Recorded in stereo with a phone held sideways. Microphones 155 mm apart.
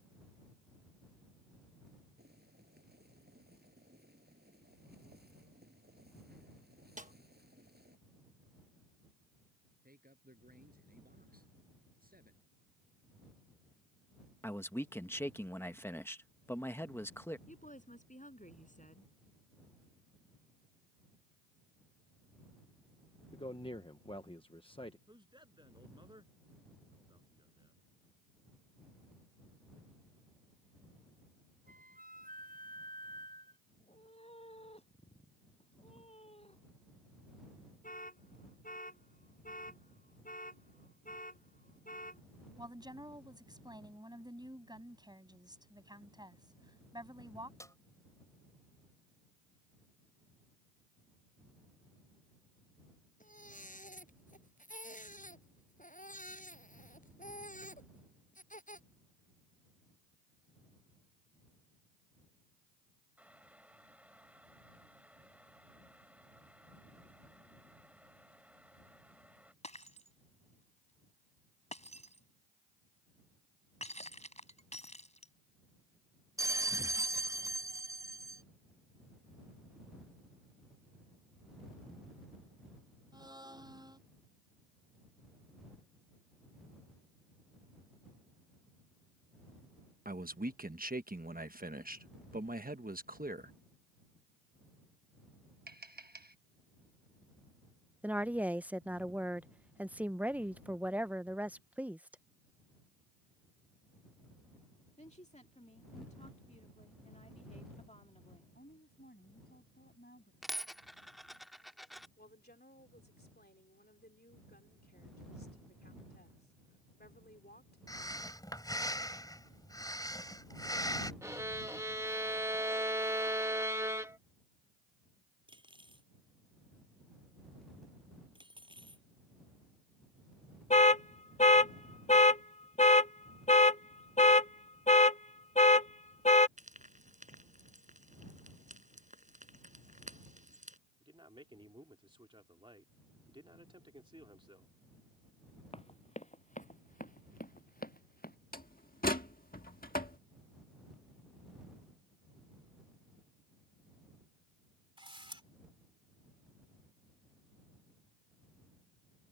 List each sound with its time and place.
2.2 s boiling: 85° right
7.0 s a snare drum: 55° right (ahead or behind)
9.8 s a man speaking: 65° right (ahead or behind)
14.4 s a man speaking: 15° left (ahead or behind)
17.5 s a woman speaking: 50° left (ahead or behind)
23.3 s a man speaking: 35° left (ahead or behind)
25.1 s a man speaking: 30° right (ahead or behind)
31.6 s a flute: 60° right (ahead or behind)
33.7 s a cat meowing: 40° left (ahead or behind)
37.8 s an alarm: 60° left (ahead or behind)
42.6 s a woman speaking: 25° right (ahead or behind)
47.6 s a snare drum: 20° left (ahead or behind)
53.2 s a baby crying: 55° left (ahead or behind)
63.2 s boiling: 10° right (ahead or behind)
69.6 s breaking glass: 45° left (ahead or behind)
76.4 s a bell: 20° right (ahead or behind)
83.1 s a blender: 25° right (ahead or behind)
90.0 s a man speaking: 65° right (ahead or behind)
95.7 s tapping: 75° right (ahead or behind)
98.0 s a woman speaking: 10° right (ahead or behind)
105.0 s a woman speaking: 45° left (ahead or behind)
108.5 s a woman speaking: 85° left
110.4 s a dropped coin: centre (ahead or behind)
112.2 s a woman speaking: 80° left
117.9 s breathing: 25° left (ahead or behind)
121.2 s a violin: 20° right (ahead or behind)
125.5 s cutlery clinking: 30° right (ahead or behind)
130.7 s an alarm: 45° left (ahead or behind)
136.6 s frying: 50° right (ahead or behind)
141.0 s a man speaking: 30° right (ahead or behind)
145.7 s running footsteps: 40° left (ahead or behind); by 148.4 s 70° left (ahead or behind)
148.5 s a door slam: 65° left (ahead or behind)
155.0 s a camera shutter: 30° right (ahead or behind)